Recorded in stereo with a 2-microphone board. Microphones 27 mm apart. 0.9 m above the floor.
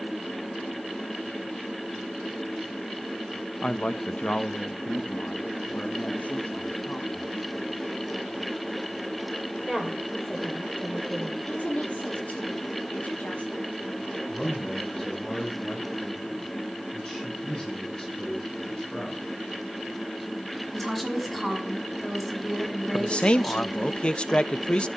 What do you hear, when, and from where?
3.6 s a man speaking: 40° left (ahead or behind), 0.7 m; by 7.3 s 75° left (ahead or behind), 2.5 m
9.7 s a woman speaking: 5° left (ahead or behind), 3.5 m
11.5 s a woman speaking: 55° left (ahead or behind), 3 m
14.3 s a man speaking: 25° left (ahead or behind), 9 m
20.7 s a woman speaking: 5° left (ahead or behind), 7 m
22.9 s a man speaking: 40° left (ahead or behind), 0.6 m